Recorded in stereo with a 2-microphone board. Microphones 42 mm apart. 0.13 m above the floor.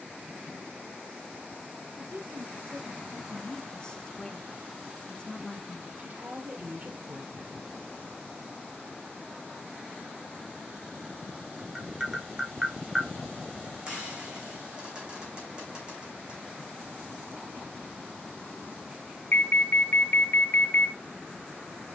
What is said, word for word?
think you said at least twenty. It's not like you have the age of forty.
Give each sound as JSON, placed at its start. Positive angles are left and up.
{"t": 2.0, "sound": "a woman speaking", "side_deg": -50, "distance_m": 3.5}
{"t": 3.3, "sound": "a woman speaking", "side_deg": 15, "distance_m": 1.2}
{"t": 6.0, "sound": "a woman speaking", "side_deg": -30, "distance_m": 1.9}
{"t": 11.8, "sound": "tapping", "side_deg": -20, "distance_m": 1.8}
{"t": 13.9, "sound": "frying", "side_deg": -25, "distance_m": 3.5}
{"t": 19.3, "sound": "an alarm", "side_deg": 50, "distance_m": 1.2}